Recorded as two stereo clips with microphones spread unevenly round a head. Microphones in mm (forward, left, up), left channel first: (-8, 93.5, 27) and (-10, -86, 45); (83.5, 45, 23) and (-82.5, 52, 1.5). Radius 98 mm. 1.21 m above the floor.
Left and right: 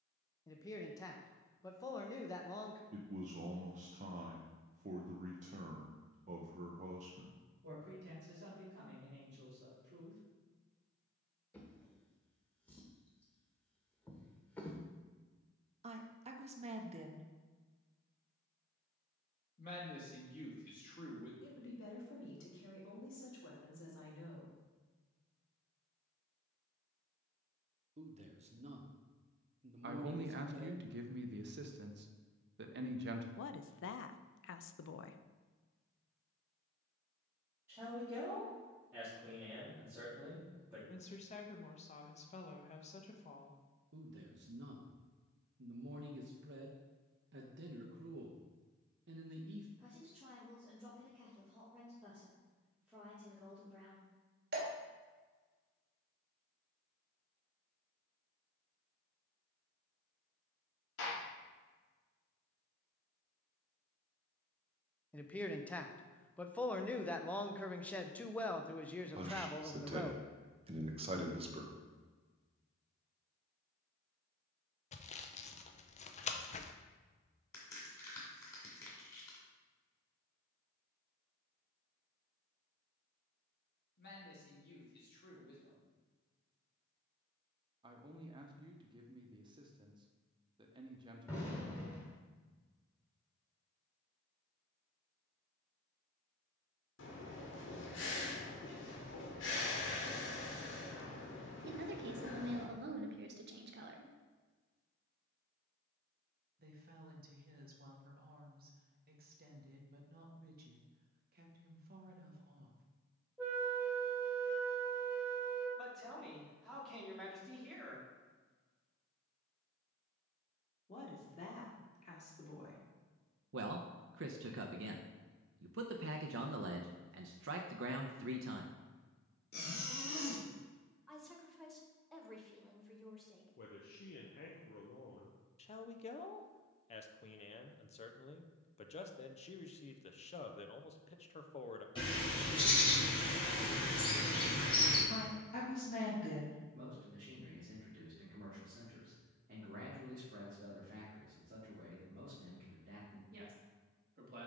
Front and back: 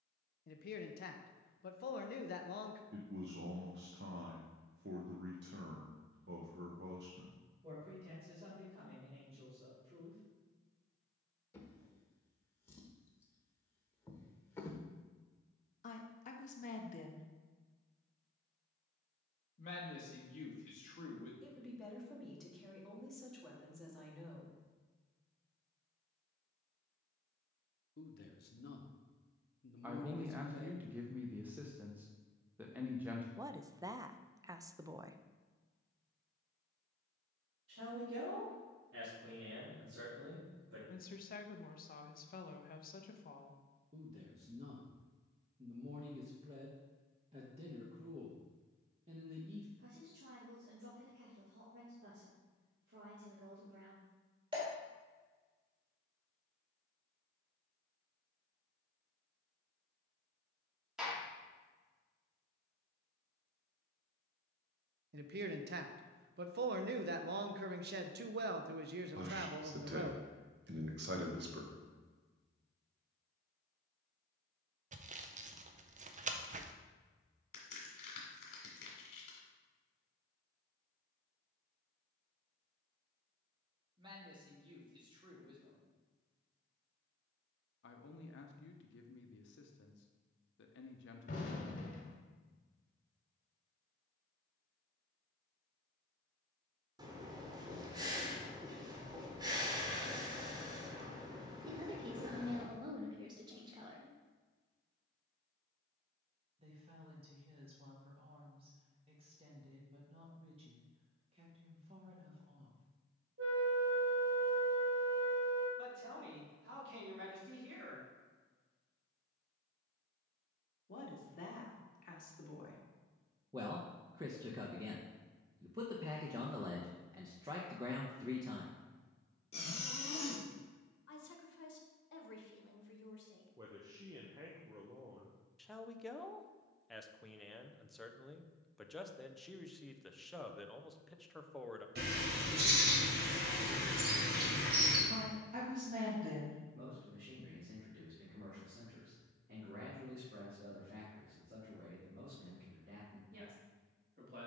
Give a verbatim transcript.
It appeared intact, but Fuller knew that long It was almost time for the return of her husband. were pretenses unbecoming in angels of truth. I I was mad then. Madness in youth is true. It, It would be better for me to carry only such weapons as I know. Food there is none. The I morning only is ask you to give me the assistance that any gentle. What is that? Asked the boy. Shall we go? asked Queen Anne uncertainly. But When Sir Sagramore saw his fellow have such a fall, Food there is none. In the morning is bread, at dinner gruel, and in the evening Cut into triangles and drop in a kettle of hot rent butter. Fry until a golden brown. It appeared intact, but Fuller knew that long curving shed too well through his years of Hush, travel over said the Ted, road. in an excited whisper. madness in youth is true wisdom. I only ask you to give me the assistance that any gentleman. In other cases, the male alone appears to change color. They fell into his while her arms, extended but not rigid, kept him far enough off. But tell me, how came your majesty here? What is that? Asked the boy. Well, Chris took up again. You put the package on the ledge and strike the ground three times. I sacrifice every feeling for your sake. Whether she and Hank were alone. Shall we go? asked Queen Anne uncertainly. But just then she received a shove that almost pitched her forward. I, I was mad then. Most machinery is introduced in commercial centers and gradually spreads to other factories in such a way that most men can adapt and... Yes, replied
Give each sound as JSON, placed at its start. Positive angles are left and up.
{"t": 0.5, "sound": "a man speaking", "azimuth_deg": 25, "distance_m": 0.6}
{"t": 2.9, "sound": "a man speaking", "azimuth_deg": -140, "distance_m": 0.6}
{"t": 7.6, "sound": "a man speaking", "azimuth_deg": -120, "distance_m": 3.0}
{"t": 11.5, "sound": "a drawer", "azimuth_deg": 5, "distance_m": 0.9}
{"t": 15.8, "sound": "a woman speaking", "azimuth_deg": -40, "distance_m": 0.6}
{"t": 19.6, "sound": "a man speaking", "azimuth_deg": 40, "distance_m": 1.5}
{"t": 21.4, "sound": "a woman speaking", "azimuth_deg": 85, "distance_m": 2.0}
{"t": 28.0, "sound": "a man speaking", "azimuth_deg": -35, "distance_m": 0.9}
{"t": 29.8, "sound": "a man speaking", "azimuth_deg": -105, "distance_m": 0.8}
{"t": 33.4, "sound": "a woman speaking", "azimuth_deg": 105, "distance_m": 0.5}
{"t": 37.7, "sound": "a man speaking", "azimuth_deg": -170, "distance_m": 2.5}
{"t": 40.9, "sound": "a woman speaking", "azimuth_deg": 35, "distance_m": 0.9}
{"t": 43.9, "sound": "a man speaking", "azimuth_deg": -120, "distance_m": 0.8}
{"t": 49.8, "sound": "a woman speaking", "azimuth_deg": -175, "distance_m": 1.9}
{"t": 54.5, "sound": "dripping", "azimuth_deg": -115, "distance_m": 1.3}
{"t": 61.0, "sound": "a gunshot", "azimuth_deg": 90, "distance_m": 2.5}
{"t": 65.1, "sound": "a man speaking", "azimuth_deg": 170, "distance_m": 0.6}
{"t": 69.2, "sound": "a man speaking", "azimuth_deg": -150, "distance_m": 1.0}
{"t": 74.9, "sound": "sawing", "azimuth_deg": 140, "distance_m": 0.6}
{"t": 77.5, "sound": "a crack", "azimuth_deg": 15, "distance_m": 1.9}
{"t": 84.0, "sound": "a man speaking", "azimuth_deg": 115, "distance_m": 3.0}
{"t": 87.8, "sound": "a man speaking", "azimuth_deg": -25, "distance_m": 0.8}
{"t": 91.3, "sound": "an explosion", "azimuth_deg": 10, "distance_m": 1.5}
{"t": 97.0, "sound": "breathing", "azimuth_deg": 110, "distance_m": 1.4}
{"t": 101.7, "sound": "a woman speaking", "azimuth_deg": -120, "distance_m": 1.0}
{"t": 106.6, "sound": "a woman speaking", "azimuth_deg": -125, "distance_m": 1.3}
{"t": 113.4, "sound": "a flute", "azimuth_deg": -170, "distance_m": 1.8}
{"t": 115.8, "sound": "a man speaking", "azimuth_deg": 180, "distance_m": 2.5}
{"t": 120.9, "sound": "a woman speaking", "azimuth_deg": 35, "distance_m": 1.9}
{"t": 123.5, "sound": "a man speaking", "azimuth_deg": -110, "distance_m": 0.6}
{"t": 129.5, "sound": "a zipper", "azimuth_deg": 50, "distance_m": 1.6}
{"t": 131.1, "sound": "a woman speaking", "azimuth_deg": 0, "distance_m": 1.3}
{"t": 133.6, "sound": "a man speaking", "azimuth_deg": 115, "distance_m": 0.9}
{"t": 135.6, "sound": "a man speaking", "azimuth_deg": 95, "distance_m": 0.7}
{"t": 141.9, "sound": "a bird", "azimuth_deg": 155, "distance_m": 2.5}
{"t": 145.1, "sound": "a woman speaking", "azimuth_deg": 135, "distance_m": 1.7}
{"t": 146.7, "sound": "a man speaking", "azimuth_deg": -135, "distance_m": 2.5}
{"t": 153.3, "sound": "a woman speaking", "azimuth_deg": -130, "distance_m": 1.9}